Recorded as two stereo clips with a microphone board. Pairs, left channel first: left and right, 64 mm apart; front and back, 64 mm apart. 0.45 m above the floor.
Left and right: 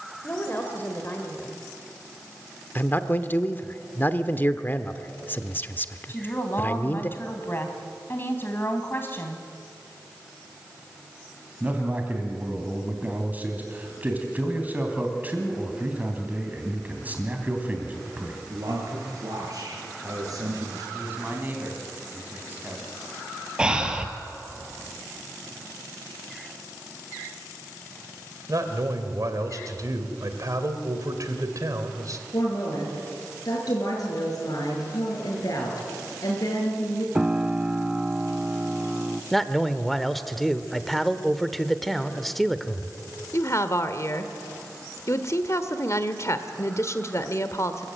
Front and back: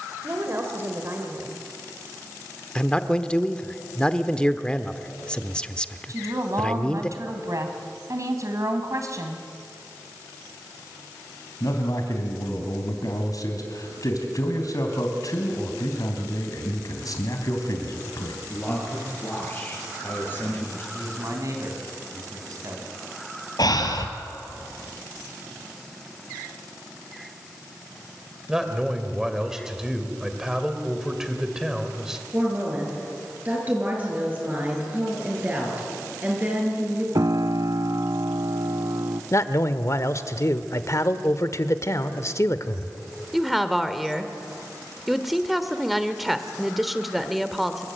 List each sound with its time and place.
0.2 s a woman speaking: 140° left, 2 m
2.8 s a man speaking: 65° left, 0.9 m
6.1 s a woman speaking: 145° left, 3 m
11.6 s a man speaking: 25° right, 3 m
18.5 s a man speaking: 60° right, 7 m
20.9 s a man speaking: 150° right, 4 m
23.6 s breathing: 15° right, 1.7 m
28.5 s a man speaking: 100° right, 2 m
32.3 s a woman speaking: 115° left, 7.5 m
37.1 s a piano: 165° right, 0.6 m
39.3 s a man speaking: 5° left, 1.0 m
43.3 s a woman speaking: 95° left, 1.3 m